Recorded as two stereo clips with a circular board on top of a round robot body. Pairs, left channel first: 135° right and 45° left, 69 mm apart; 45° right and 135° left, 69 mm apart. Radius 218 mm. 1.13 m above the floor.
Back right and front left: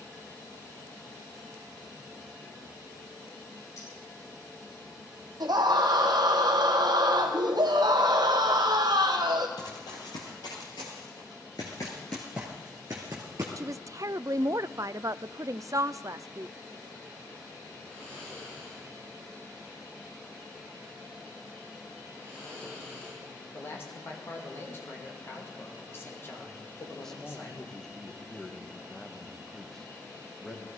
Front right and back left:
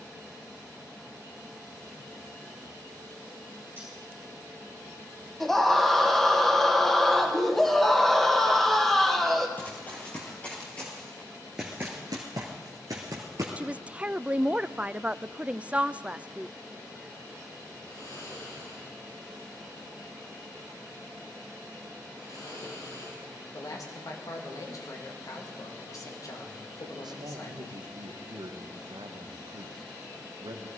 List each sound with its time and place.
3.8 s keys jangling: 165° right, 6 m
5.4 s a scream: 40° left, 1.2 m
9.6 s running footsteps: 110° right, 2.0 m; by 13.5 s 95° left, 1.5 m
13.6 s a woman speaking: 65° left, 0.6 m
17.9 s snoring: 65° right, 10 m
23.5 s a man speaking: 80° right, 2.5 m
27.0 s a man speaking: 140° left, 1.3 m